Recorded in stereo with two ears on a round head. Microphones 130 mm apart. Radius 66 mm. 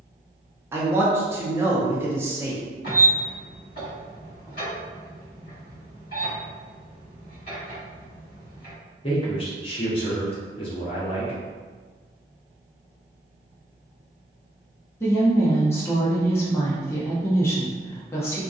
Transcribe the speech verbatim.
I want to know if it is safe. Acres, she observed, is what I like. The young man stored in his mind the admonition while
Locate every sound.
0.7 s a man speaking: 15° right (ahead or behind), 0.8 m
2.8 s a squeak: 60° left (ahead or behind), 1.7 m
9.0 s a man speaking: 35° left (ahead or behind), 1.1 m
15.0 s a woman speaking: 15° left (ahead or behind), 0.8 m